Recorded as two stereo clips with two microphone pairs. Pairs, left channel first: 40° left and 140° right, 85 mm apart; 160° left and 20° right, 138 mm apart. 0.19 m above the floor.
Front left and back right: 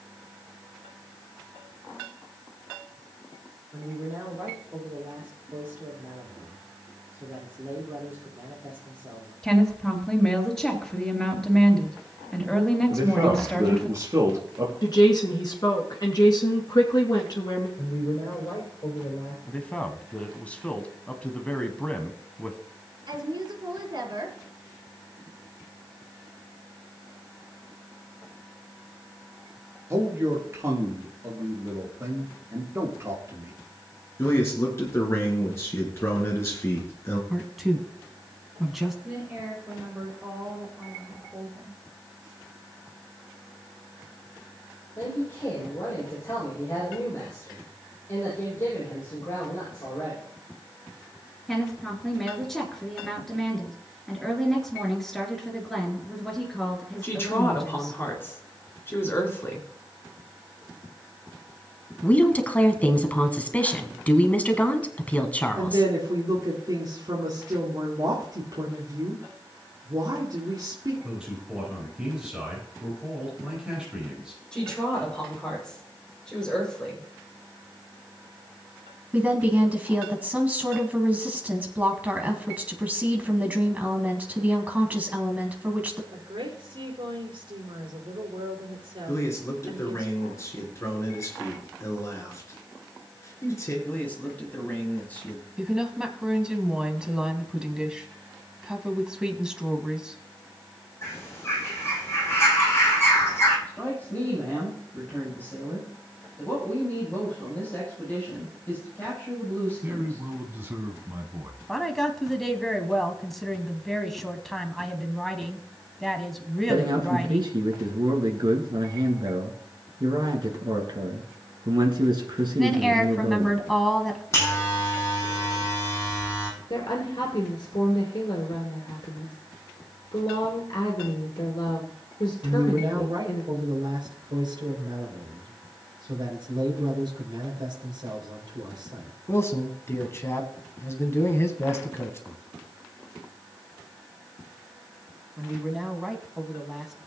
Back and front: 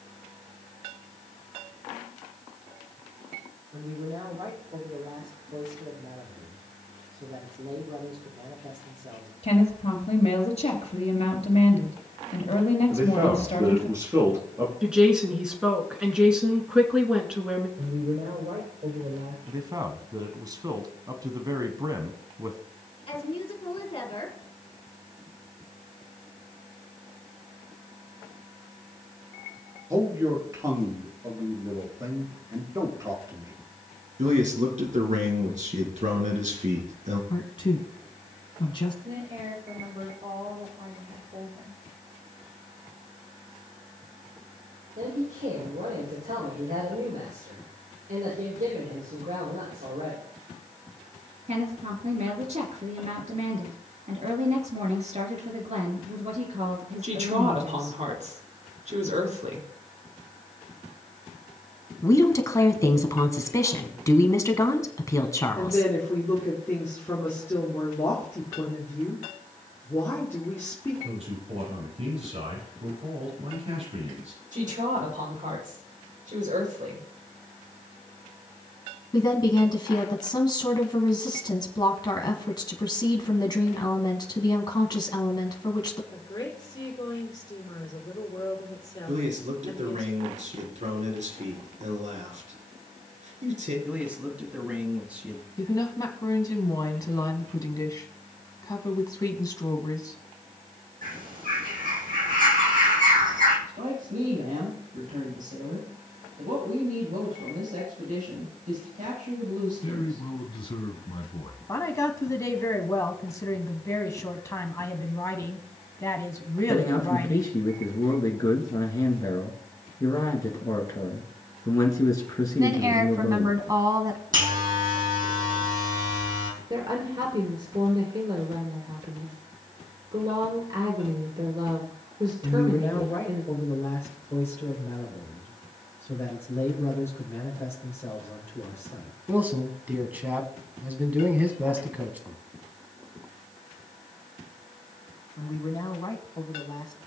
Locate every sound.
3.7 s a man speaking: 75° right, 5 m
9.4 s a woman speaking: 125° left, 3.5 m
12.9 s a man speaking: 90° right, 3.5 m
14.8 s a woman speaking: 60° left, 2 m
17.8 s a man speaking: 5° left, 4.5 m
19.4 s a man speaking: 15° right, 1.1 m
23.1 s a woman speaking: 155° right, 4.5 m
29.9 s a man speaking: 85° right, 3.5 m
34.2 s a man speaking: 15° right, 2 m
37.3 s a man speaking: 135° left, 1.2 m
39.0 s a woman speaking: 65° right, 5 m
45.0 s a man speaking: 20° right, 6.5 m
51.5 s a woman speaking: 45° right, 3 m
57.0 s a woman speaking: 15° right, 3 m
62.0 s a woman speaking: 105° left, 1.3 m
65.6 s a woman speaking: 135° right, 2.5 m
71.0 s a man speaking: 60° right, 7 m
74.5 s a woman speaking: 40° right, 7.5 m
79.1 s a woman speaking: 170° left, 1.5 m
86.1 s a woman speaking: 145° right, 4.5 m
89.1 s a man speaking: 10° right, 3.5 m
93.8 s a man speaking: 35° left, 1.6 m
95.6 s a woman speaking: 155° left, 1.5 m
101.0 s a bird: 20° right, 3.5 m
103.7 s a woman speaking: 30° right, 7.5 m
109.8 s a man speaking: 175° left, 1.3 m
111.7 s a woman speaking: 125° left, 1.1 m
116.7 s a man speaking: 140° right, 2.5 m
122.6 s a woman speaking: 50° right, 1.4 m
124.3 s a buzzer: 20° right, 3.5 m
126.7 s a woman speaking: 30° left, 2.5 m
132.4 s a man speaking: 130° right, 4 m
139.3 s a man speaking: 45° left, 1.3 m
145.4 s a man speaking: 140° left, 1.6 m